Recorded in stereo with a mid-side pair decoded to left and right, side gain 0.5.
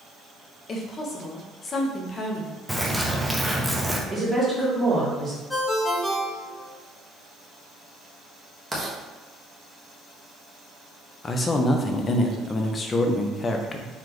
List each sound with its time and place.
0.7 s a woman speaking: 40° left, 1.0 m
2.7 s a bird: 5° right, 0.8 m
4.1 s a woman speaking: 20° right, 1.8 m
5.5 s a ringtone: 10° left, 1.2 m
8.7 s writing: 15° right, 1.5 m
11.2 s a man speaking: 35° left, 0.7 m